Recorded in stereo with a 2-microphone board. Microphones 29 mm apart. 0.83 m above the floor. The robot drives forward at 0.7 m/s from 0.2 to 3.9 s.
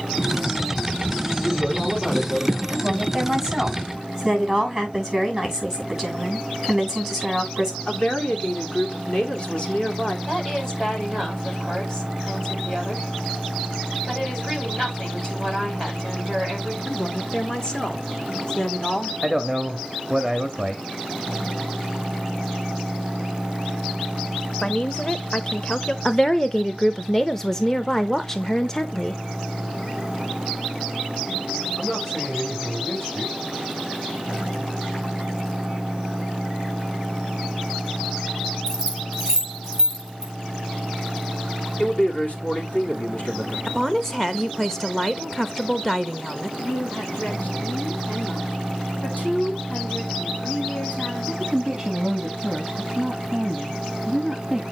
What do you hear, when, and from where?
1.4 s a man speaking: 10° left (ahead or behind), 5.5 m
2.7 s a woman speaking: 5° right (ahead or behind), 6 m
7.9 s a woman speaking: 35° left (ahead or behind), 2 m
10.3 s a woman speaking: 15° left (ahead or behind), 6 m
16.9 s a woman speaking: 25° left (ahead or behind), 1.9 m
19.2 s a man speaking: 5° right (ahead or behind), 1.3 m
24.6 s a woman speaking: 35° left (ahead or behind), 0.9 m
26.1 s a woman speaking: 15° left (ahead or behind), 0.7 m
31.8 s a man speaking: 15° left (ahead or behind), 4 m
38.7 s keys jangling: 20° right (ahead or behind), 6 m
41.8 s a man speaking: 50° left (ahead or behind), 2.5 m
43.7 s a woman speaking: 10° left (ahead or behind), 0.9 m
46.6 s a woman speaking: 70° left (ahead or behind), 2.5 m
51.3 s a woman speaking: 15° right (ahead or behind), 1.2 m